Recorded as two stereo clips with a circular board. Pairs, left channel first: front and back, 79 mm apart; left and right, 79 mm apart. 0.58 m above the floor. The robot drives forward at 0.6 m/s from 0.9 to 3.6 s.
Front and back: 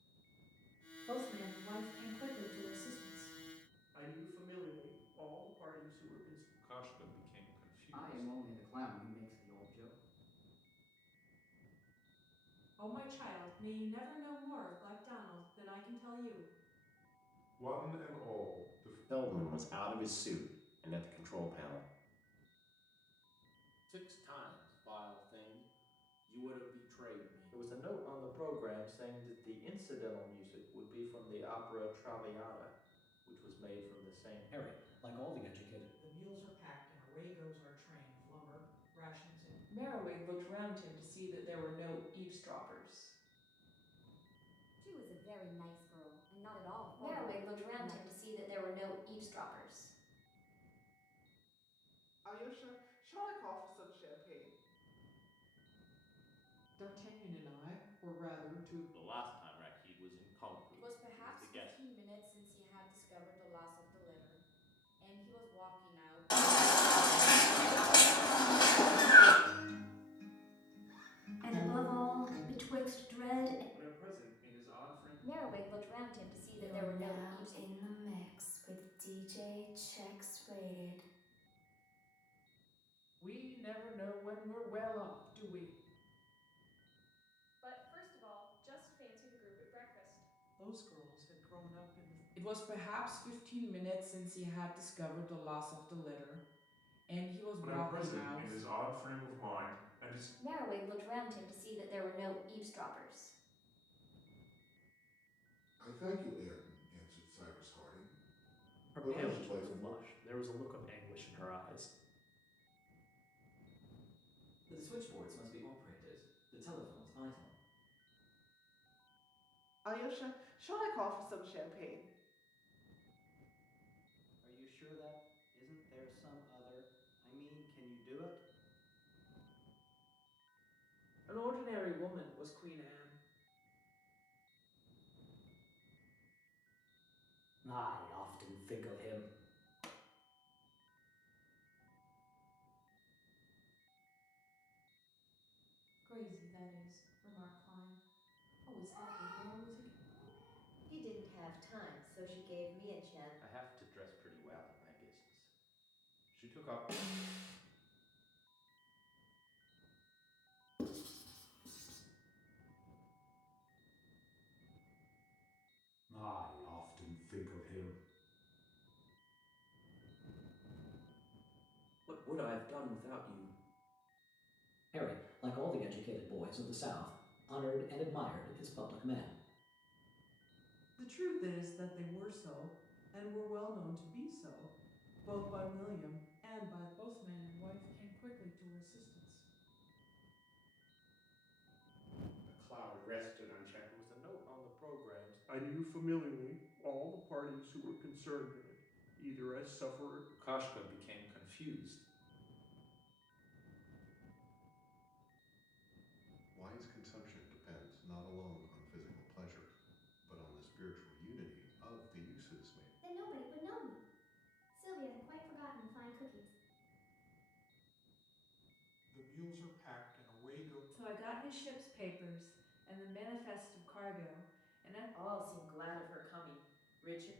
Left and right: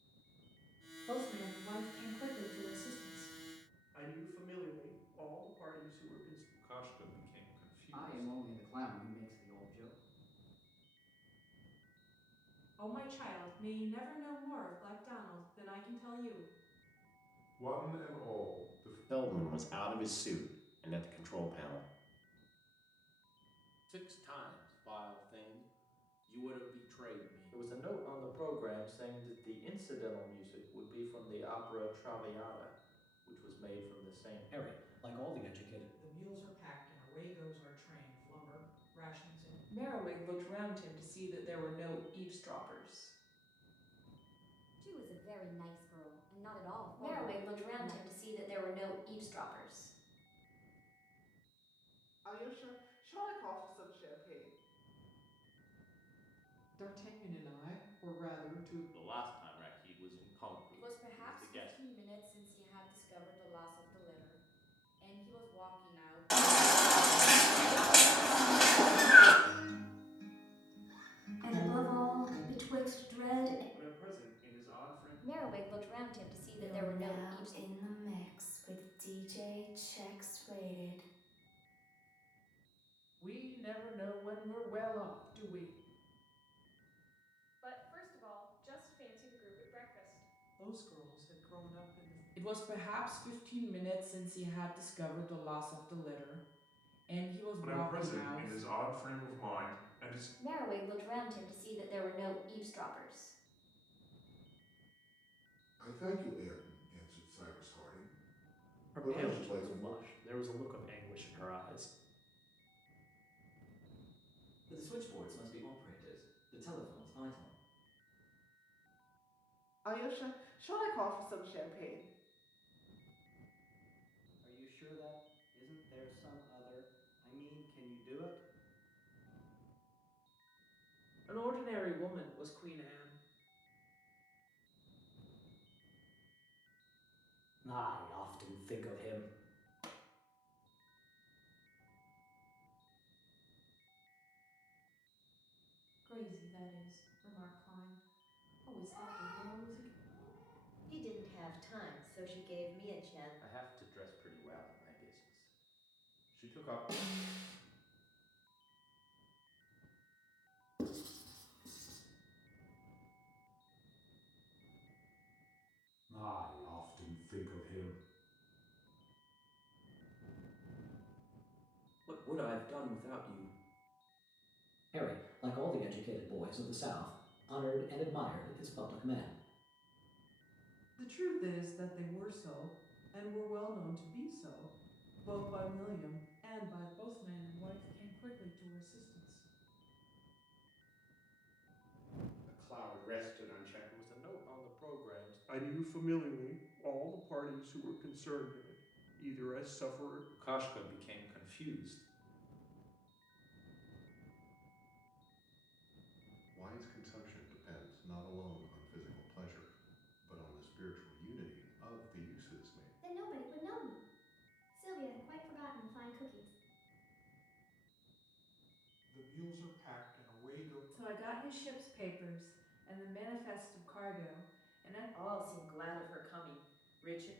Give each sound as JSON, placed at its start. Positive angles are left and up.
{"t": 1.1, "sound": "a woman speaking", "azimuth_deg": -160, "distance_m": 1.4}
{"t": 3.9, "sound": "a man speaking", "azimuth_deg": -170, "distance_m": 2.0}
{"t": 6.5, "sound": "a man speaking", "azimuth_deg": -65, "distance_m": 0.7}
{"t": 7.9, "sound": "a man speaking", "azimuth_deg": -135, "distance_m": 1.3}
{"t": 12.8, "sound": "a woman speaking", "azimuth_deg": 165, "distance_m": 2.0}
{"t": 17.6, "sound": "a man speaking", "azimuth_deg": 115, "distance_m": 1.2}
{"t": 19.1, "sound": "a man speaking", "azimuth_deg": 180, "distance_m": 0.6}
{"t": 23.9, "sound": "a man speaking", "azimuth_deg": -170, "distance_m": 0.9}
{"t": 27.5, "sound": "a man speaking", "azimuth_deg": 175, "distance_m": 1.3}
{"t": 34.5, "sound": "a man speaking", "azimuth_deg": 25, "distance_m": 0.8}
{"t": 36.0, "sound": "a man speaking", "azimuth_deg": 165, "distance_m": 1.6}
{"t": 39.7, "sound": "a woman speaking", "azimuth_deg": -175, "distance_m": 2.0}
{"t": 44.8, "sound": "a woman speaking", "azimuth_deg": -150, "distance_m": 1.1}
{"t": 47.0, "sound": "a woman speaking", "azimuth_deg": 170, "distance_m": 1.8}
{"t": 52.2, "sound": "a woman speaking", "azimuth_deg": 60, "distance_m": 0.8}
{"t": 56.8, "sound": "a woman speaking", "azimuth_deg": 170, "distance_m": 0.8}
{"t": 58.9, "sound": "a man speaking", "azimuth_deg": 35, "distance_m": 0.6}
{"t": 60.7, "sound": "a woman speaking", "azimuth_deg": 150, "distance_m": 1.1}
{"t": 66.3, "sound": "a baby crying", "azimuth_deg": 0, "distance_m": 0.6}
{"t": 69.4, "sound": "a guitar", "azimuth_deg": -130, "distance_m": 1.0}
{"t": 71.4, "sound": "a woman speaking", "azimuth_deg": -65, "distance_m": 1.4}
{"t": 73.7, "sound": "a man speaking", "azimuth_deg": -170, "distance_m": 1.5}
{"t": 75.2, "sound": "a woman speaking", "azimuth_deg": 5, "distance_m": 0.6}
{"t": 76.6, "sound": "a woman speaking", "azimuth_deg": -140, "distance_m": 1.6}
{"t": 83.2, "sound": "a woman speaking", "azimuth_deg": -25, "distance_m": 0.9}
{"t": 87.6, "sound": "a woman speaking", "azimuth_deg": -165, "distance_m": 2.0}
{"t": 90.6, "sound": "a woman speaking", "azimuth_deg": 125, "distance_m": 0.9}
{"t": 92.4, "sound": "a woman speaking", "azimuth_deg": -125, "distance_m": 0.9}
{"t": 97.6, "sound": "a man speaking", "azimuth_deg": 170, "distance_m": 1.6}
{"t": 100.4, "sound": "a woman speaking", "azimuth_deg": 160, "distance_m": 1.1}
{"t": 105.8, "sound": "a man speaking", "azimuth_deg": -175, "distance_m": 1.5}
{"t": 109.0, "sound": "a man speaking", "azimuth_deg": -45, "distance_m": 0.6}
{"t": 114.7, "sound": "a man speaking", "azimuth_deg": 165, "distance_m": 1.9}
{"t": 119.8, "sound": "a woman speaking", "azimuth_deg": 115, "distance_m": 0.6}
{"t": 124.4, "sound": "a man speaking", "azimuth_deg": -105, "distance_m": 0.8}
{"t": 131.3, "sound": "a woman speaking", "azimuth_deg": -155, "distance_m": 1.6}
{"t": 137.6, "sound": "a man speaking", "azimuth_deg": 155, "distance_m": 0.9}
{"t": 139.8, "sound": "a pop", "azimuth_deg": -90, "distance_m": 0.6}
{"t": 146.1, "sound": "a woman speaking", "azimuth_deg": 160, "distance_m": 1.8}
{"t": 148.9, "sound": "a cat meowing", "azimuth_deg": -165, "distance_m": 1.3}
{"t": 150.9, "sound": "a woman speaking", "azimuth_deg": 180, "distance_m": 1.7}
{"t": 153.4, "sound": "a man speaking", "azimuth_deg": 110, "distance_m": 0.8}
{"t": 156.9, "sound": "a snare drum", "azimuth_deg": -115, "distance_m": 1.0}
{"t": 160.8, "sound": "writing", "azimuth_deg": -65, "distance_m": 0.8}
{"t": 166.1, "sound": "a man speaking", "azimuth_deg": -75, "distance_m": 1.6}
{"t": 172.1, "sound": "a man speaking", "azimuth_deg": -150, "distance_m": 1.3}
{"t": 174.9, "sound": "a man speaking", "azimuth_deg": -55, "distance_m": 1.0}
{"t": 181.0, "sound": "a woman speaking", "azimuth_deg": -115, "distance_m": 1.0}
{"t": 187.0, "sound": "a woman speaking", "azimuth_deg": -160, "distance_m": 0.9}
{"t": 192.5, "sound": "a man speaking", "azimuth_deg": -155, "distance_m": 2.0}
{"t": 193.9, "sound": "a man speaking", "azimuth_deg": 140, "distance_m": 0.7}
{"t": 195.5, "sound": "a man speaking", "azimuth_deg": 175, "distance_m": 0.7}
{"t": 200.3, "sound": "a man speaking", "azimuth_deg": 165, "distance_m": 0.8}
{"t": 206.5, "sound": "a man speaking", "azimuth_deg": -65, "distance_m": 1.0}
{"t": 213.0, "sound": "a woman speaking", "azimuth_deg": -165, "distance_m": 1.9}
{"t": 219.1, "sound": "a man speaking", "azimuth_deg": -80, "distance_m": 1.3}
{"t": 220.9, "sound": "a woman speaking", "azimuth_deg": -115, "distance_m": 1.0}
{"t": 225.1, "sound": "a woman speaking", "azimuth_deg": -170, "distance_m": 2.0}